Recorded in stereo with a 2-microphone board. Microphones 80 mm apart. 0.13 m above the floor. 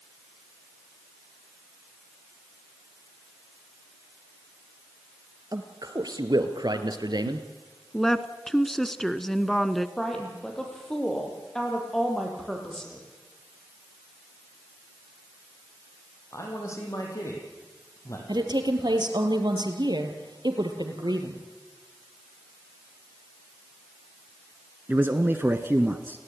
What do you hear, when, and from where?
5.5 s a man speaking: 55° right (ahead or behind), 2.5 m; by 7.5 s 60° right (ahead or behind), 2.5 m
7.9 s a woman speaking: 5° left (ahead or behind), 1.1 m
10.0 s a woman speaking: 10° left (ahead or behind), 5.5 m
16.3 s a man speaking: 40° left (ahead or behind), 5.5 m
18.3 s a woman speaking: 60° right (ahead or behind), 3.5 m
24.9 s a man speaking: 25° right (ahead or behind), 1.2 m